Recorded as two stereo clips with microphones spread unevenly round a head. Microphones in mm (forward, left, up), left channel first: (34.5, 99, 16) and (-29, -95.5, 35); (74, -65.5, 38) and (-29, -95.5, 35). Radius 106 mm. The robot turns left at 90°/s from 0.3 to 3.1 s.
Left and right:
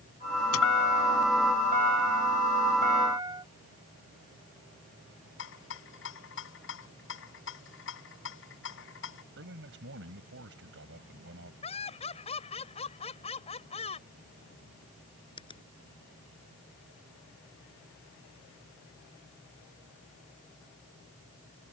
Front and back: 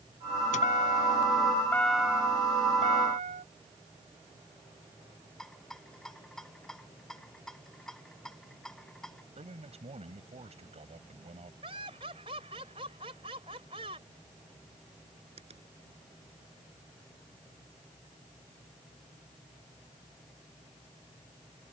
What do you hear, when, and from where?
0.5 s a chime: 55° left; by 3.5 s straight behind
5.4 s a rattle: 105° left
9.3 s a man speaking: 140° right
11.6 s laughter: 135° left
15.4 s a finger snap: 140° left